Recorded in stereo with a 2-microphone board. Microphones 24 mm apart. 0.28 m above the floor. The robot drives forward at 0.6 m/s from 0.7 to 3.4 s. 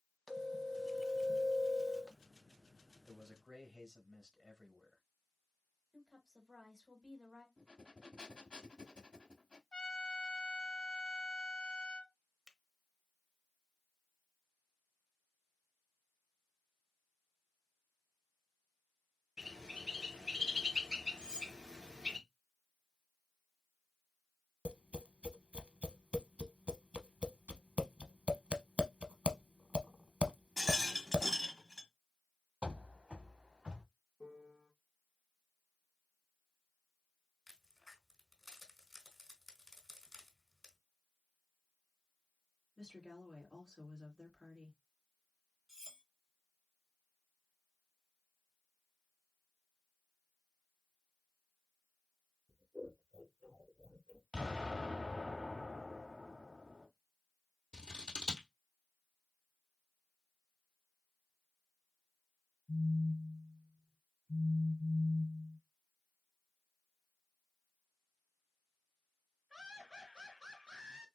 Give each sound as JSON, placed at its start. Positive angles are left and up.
{"t": 0.3, "sound": "a phone ringing", "side_deg": 10, "distance_m": 1.5}
{"t": 3.0, "sound": "a man speaking", "side_deg": -25, "distance_m": 1.1}
{"t": 5.9, "sound": "a woman speaking", "side_deg": -15, "distance_m": 1.7}
{"t": 7.6, "sound": "breathing", "side_deg": 50, "distance_m": 0.8}
{"t": 9.7, "sound": "a trumpet", "side_deg": 40, "distance_m": 0.6}
{"t": 12.5, "sound": "a finger snap", "side_deg": -10, "distance_m": 0.8}
{"t": 19.4, "sound": "a bird", "side_deg": -30, "distance_m": 2.5}
{"t": 21.2, "sound": "cutlery clinking", "side_deg": 35, "distance_m": 1.5}
{"t": 24.6, "sound": "tapping", "side_deg": -75, "distance_m": 0.6}
{"t": 30.6, "sound": "a rattle", "side_deg": -15, "distance_m": 0.8}
{"t": 32.6, "sound": "running footsteps", "side_deg": -65, "distance_m": 0.5}
{"t": 34.2, "sound": "a piano", "side_deg": -15, "distance_m": 3.0}
{"t": 37.5, "sound": "a crack", "side_deg": 15, "distance_m": 1.5}
{"t": 42.8, "sound": "a woman speaking", "side_deg": -15, "distance_m": 3.0}
{"t": 45.7, "sound": "cutlery clinking", "side_deg": -10, "distance_m": 2.5}
{"t": 52.5, "sound": "scissors", "side_deg": -40, "distance_m": 2.5}
{"t": 54.3, "sound": "an explosion", "side_deg": 35, "distance_m": 2.5}
{"t": 57.7, "sound": "scissors", "side_deg": 45, "distance_m": 1.4}
{"t": 62.7, "sound": "a phone buzzing", "side_deg": 40, "distance_m": 1.4}
{"t": 69.5, "sound": "laughter", "side_deg": -45, "distance_m": 1.7}